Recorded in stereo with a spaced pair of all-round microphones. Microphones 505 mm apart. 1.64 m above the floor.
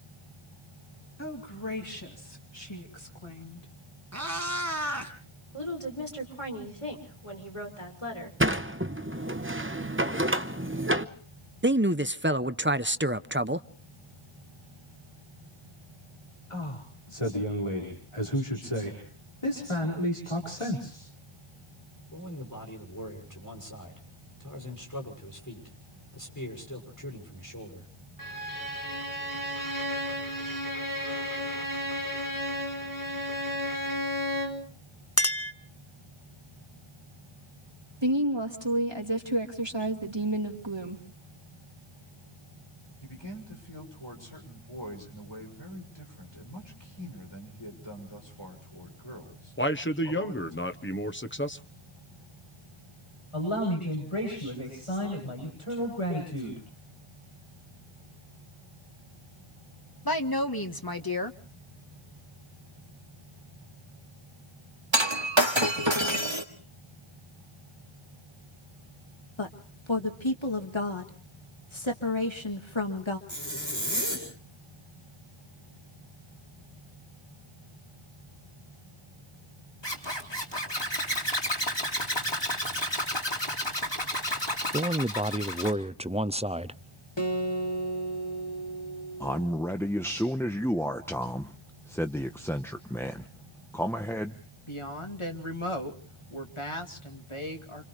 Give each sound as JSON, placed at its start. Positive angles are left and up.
{"t": 1.2, "sound": "a woman speaking", "side_deg": 30, "distance_m": 3.0}
{"t": 4.1, "sound": "a cat meowing", "side_deg": -30, "distance_m": 2.0}
{"t": 5.5, "sound": "a woman speaking", "side_deg": 85, "distance_m": 6.0}
{"t": 8.4, "sound": "a sliding door", "side_deg": -25, "distance_m": 0.9}
{"t": 11.6, "sound": "a man speaking", "side_deg": -25, "distance_m": 0.7}
{"t": 16.5, "sound": "a man speaking", "side_deg": 85, "distance_m": 5.0}
{"t": 22.1, "sound": "a man speaking", "side_deg": 40, "distance_m": 7.0}
{"t": 28.2, "sound": "a violin", "side_deg": 40, "distance_m": 2.5}
{"t": 35.2, "sound": "a clink", "side_deg": 30, "distance_m": 0.9}
{"t": 38.0, "sound": "a woman speaking", "side_deg": -55, "distance_m": 3.0}
{"t": 43.0, "sound": "a man speaking", "side_deg": 55, "distance_m": 7.5}
{"t": 49.6, "sound": "a man speaking", "side_deg": 20, "distance_m": 1.1}
{"t": 53.3, "sound": "a man speaking", "side_deg": 90, "distance_m": 8.5}
{"t": 60.0, "sound": "a woman speaking", "side_deg": 45, "distance_m": 1.4}
{"t": 64.9, "sound": "breaking glass", "side_deg": -60, "distance_m": 1.8}
{"t": 69.4, "sound": "a woman speaking", "side_deg": 65, "distance_m": 1.7}
{"t": 73.3, "sound": "a zipper", "side_deg": 40, "distance_m": 7.0}
{"t": 79.8, "sound": "a zipper", "side_deg": 55, "distance_m": 4.0}
{"t": 84.7, "sound": "a man speaking", "side_deg": -15, "distance_m": 0.5}
{"t": 87.2, "sound": "a guitar", "side_deg": 55, "distance_m": 2.0}
{"t": 89.2, "sound": "a man speaking", "side_deg": 5, "distance_m": 0.9}
{"t": 94.7, "sound": "a woman speaking", "side_deg": 75, "distance_m": 2.5}